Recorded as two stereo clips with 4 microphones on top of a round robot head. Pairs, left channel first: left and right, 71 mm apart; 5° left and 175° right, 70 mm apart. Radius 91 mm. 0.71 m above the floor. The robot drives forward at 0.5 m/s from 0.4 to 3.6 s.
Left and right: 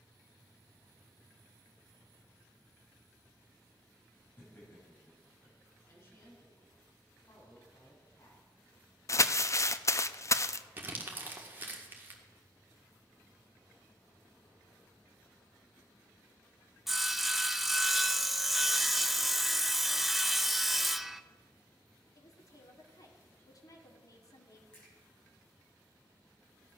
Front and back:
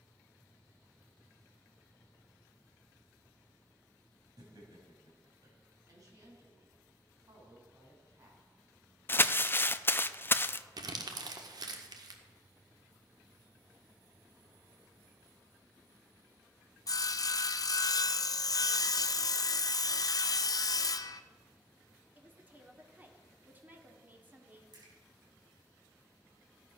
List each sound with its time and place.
4.4 s laughter: 160° left, 5 m
5.9 s a woman speaking: 150° left, 5.5 m
9.1 s crumpling: 60° left, 0.7 m
10.8 s crumpling: 155° right, 1.6 m
16.9 s sawing: straight ahead, 0.8 m
22.1 s a woman speaking: 125° left, 2.5 m
24.7 s a splash: 170° left, 4.5 m